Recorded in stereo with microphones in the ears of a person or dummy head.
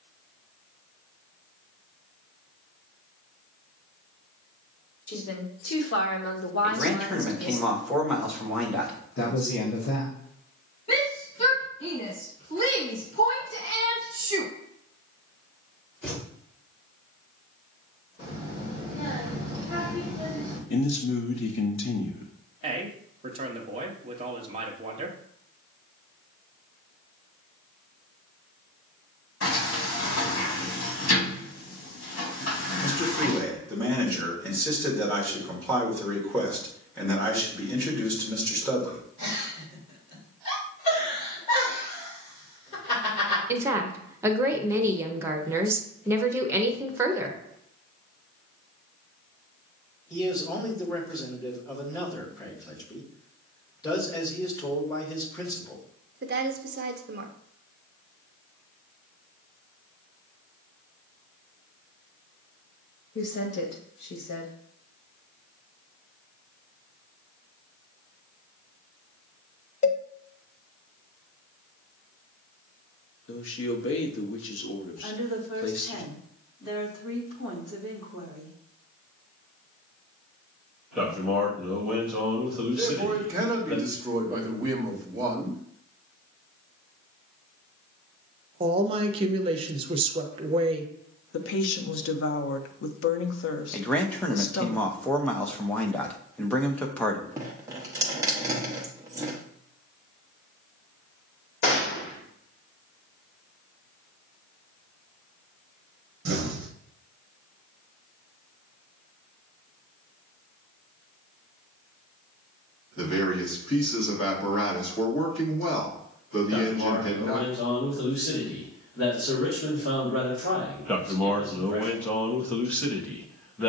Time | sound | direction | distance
5.1 | a woman speaking | 50° left (ahead or behind) | 1.8 m
6.6 | a man speaking | 5° right (ahead or behind) | 1.2 m
9.2 | a man speaking | 60° left (ahead or behind) | 1.1 m
10.9 | a shout | 35° left (ahead or behind) | 1.2 m
16.0 | a thud | 10° left (ahead or behind) | 1.9 m
18.2 | a child speaking | 60° left (ahead or behind) | 2.5 m
20.7 | a man speaking | 55° left (ahead or behind) | 0.7 m
22.6 | a man speaking | 35° right (ahead or behind) | 0.7 m
29.4 | a sliding door | 80° left | 1.3 m
32.8 | a man speaking | centre (ahead or behind) | 1.4 m
39.2 | a giggle | 45° left (ahead or behind) | 2 m
43.5 | a woman speaking | 20° right (ahead or behind) | 0.6 m
50.1 | a man speaking | 20° left (ahead or behind) | 2 m
56.2 | a woman speaking | 60° right (ahead or behind) | 0.7 m
63.1 | a woman speaking | 75° left (ahead or behind) | 1.3 m
69.8 | a cowbell | 35° left (ahead or behind) | 0.6 m
73.3 | a man speaking | 60° left (ahead or behind) | 0.8 m
75.0 | a woman speaking | 55° left (ahead or behind) | 2.5 m
81.0 | a man speaking | 5° right (ahead or behind) | 1.4 m
82.8 | a man speaking | 25° right (ahead or behind) | 1.1 m
88.6 | a woman speaking | 40° right (ahead or behind) | 0.6 m
91.3 | a woman speaking | 70° left (ahead or behind) | 0.6 m
93.7 | a man speaking | 5° left (ahead or behind) | 0.6 m
97.4 | dripping | 20° right (ahead or behind) | 0.8 m
101.6 | a gunshot | 55° left (ahead or behind) | 1.3 m
106.2 | an explosion | 80° right | 0.9 m
113.0 | a man speaking | 35° left (ahead or behind) | 2 m
116.5 | a man speaking | 40° left (ahead or behind) | 1.7 m
120.9 | a man speaking | 10° left (ahead or behind) | 0.8 m